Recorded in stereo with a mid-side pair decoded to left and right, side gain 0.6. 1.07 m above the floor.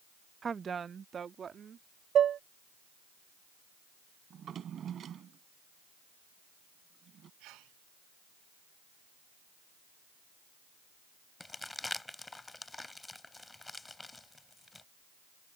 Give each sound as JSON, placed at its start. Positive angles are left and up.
{"t": 0.4, "sound": "a woman speaking", "azimuth_deg": -30}
{"t": 2.1, "sound": "dishes clattering", "azimuth_deg": -45}
{"t": 4.3, "sound": "a drawer", "azimuth_deg": -45}
{"t": 7.4, "sound": "a sneeze", "azimuth_deg": -70}
{"t": 11.4, "sound": "crumpling", "azimuth_deg": 10}